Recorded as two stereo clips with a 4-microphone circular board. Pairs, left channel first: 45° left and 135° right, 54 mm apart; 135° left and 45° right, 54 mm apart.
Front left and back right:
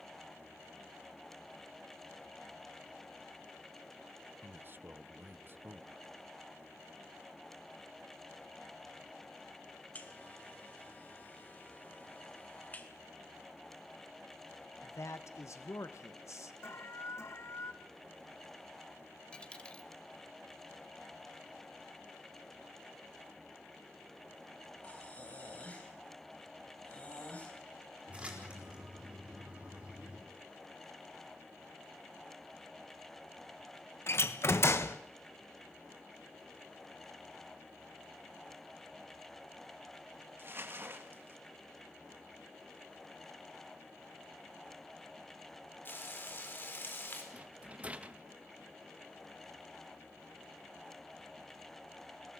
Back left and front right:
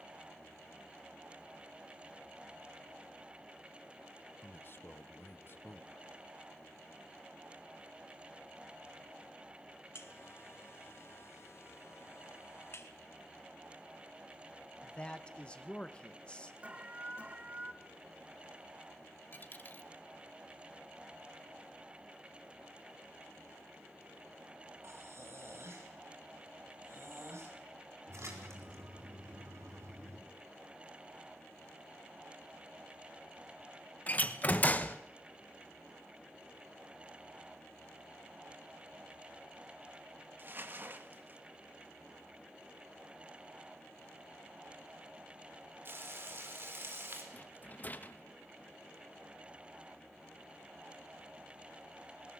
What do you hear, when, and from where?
4.4 s a man speaking: 175° left, 1.0 m
9.9 s a buzzer: 100° left, 1.9 m
14.8 s a man speaking: 65° left, 1.5 m
16.6 s an alarm: 15° left, 1.3 m
19.3 s a dropped coin: 105° left, 1.7 m
24.8 s breathing: 15° right, 4.5 m
28.1 s a splash: 70° right, 5 m
34.1 s a door slam: 80° left, 1.2 m
40.4 s crumpling: 90° right, 1.7 m
45.9 s frying: 5° right, 4 m
47.3 s a rattle: 170° left, 0.9 m